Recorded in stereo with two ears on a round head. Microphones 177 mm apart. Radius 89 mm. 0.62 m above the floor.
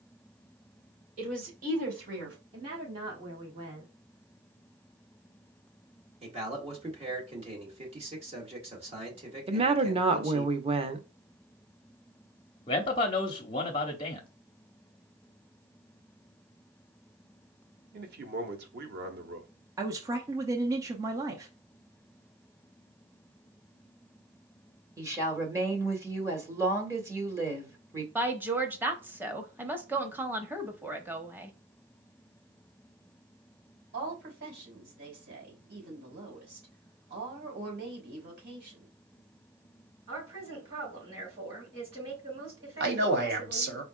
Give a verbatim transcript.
It was either three or... It mattered not where we went. A ballot was prepared containing fifty-six subjects of scientific... It mattered not where we went. Grandpapa knows one about a dam. In a few moments, we were on the road. I was frightened within an inch of my life. He shall remain with you as long as you live. Re By George, that's so. I must go and call on her before I go away. All professions, they say, even the lowest, are or may be vocation. Our present problem, therefore, is to make the most effective... I know I am, sir.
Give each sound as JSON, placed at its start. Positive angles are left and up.
{"t": 1.2, "sound": "a woman speaking", "side_deg": -40, "distance_m": 3.0}
{"t": 2.5, "sound": "a woman speaking", "side_deg": -25, "distance_m": 1.7}
{"t": 6.2, "sound": "a man speaking", "side_deg": -30, "distance_m": 1.8}
{"t": 9.5, "sound": "a woman speaking", "side_deg": -30, "distance_m": 0.8}
{"t": 12.7, "sound": "a man speaking", "side_deg": 25, "distance_m": 0.9}
{"t": 17.9, "sound": "a man speaking", "side_deg": -55, "distance_m": 1.0}
{"t": 19.8, "sound": "a man speaking", "side_deg": -15, "distance_m": 0.7}
{"t": 25.0, "sound": "a woman speaking", "side_deg": -15, "distance_m": 1.4}
{"t": 28.1, "sound": "a woman speaking", "side_deg": -10, "distance_m": 1.0}
{"t": 33.9, "sound": "a woman speaking", "side_deg": -50, "distance_m": 3.0}
{"t": 40.1, "sound": "a woman speaking", "side_deg": -25, "distance_m": 3.5}
{"t": 42.8, "sound": "a man speaking", "side_deg": -55, "distance_m": 1.6}